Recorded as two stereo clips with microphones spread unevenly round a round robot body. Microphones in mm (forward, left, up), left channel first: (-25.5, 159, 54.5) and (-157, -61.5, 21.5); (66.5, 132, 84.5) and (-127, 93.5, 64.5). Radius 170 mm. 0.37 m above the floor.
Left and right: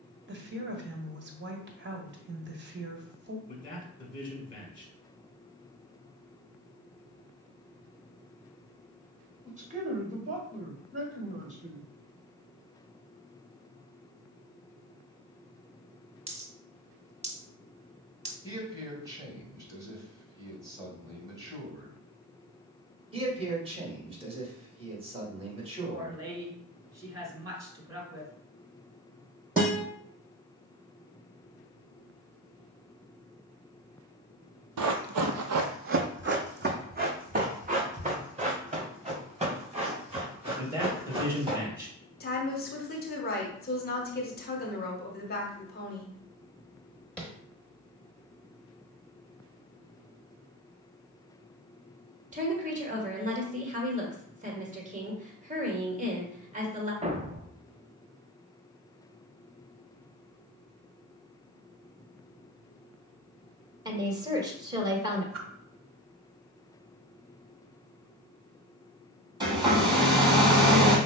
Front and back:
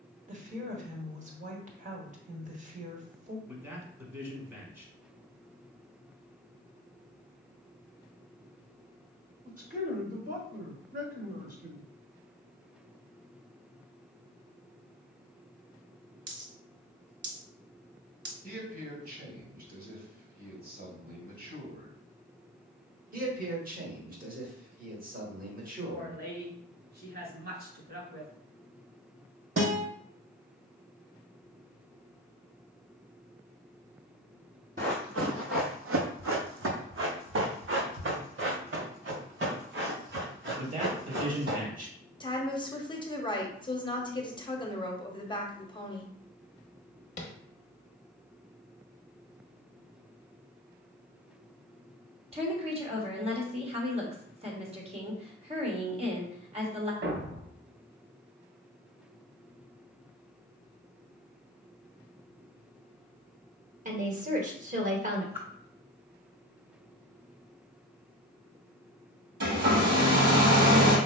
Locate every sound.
0.3 s a woman speaking: 135° right, 1.4 m
3.5 s a man speaking: 130° left, 1.4 m
9.4 s a man speaking: 165° right, 2 m
16.3 s a dropped coin: 175° left, 1.3 m
18.4 s a man speaking: 170° left, 2.5 m
23.1 s a man speaking: straight behind, 1.9 m
25.9 s a woman speaking: 165° left, 2.5 m
29.6 s a guitar: straight behind, 2.5 m
34.8 s running footsteps: 100° right, 0.6 m; by 41.6 s 170° left, 4 m
40.6 s a man speaking: 165° left, 2.0 m
42.2 s a woman speaking: 65° left, 1.1 m
47.2 s tapping: 30° right, 0.8 m
52.3 s a woman speaking: 145° right, 1.5 m
57.0 s a thud: 175° left, 1.1 m
63.9 s a woman speaking: 175° left, 1.6 m
65.3 s a whoosh: 90° right, 0.6 m
69.4 s a hair dryer: 165° left, 2 m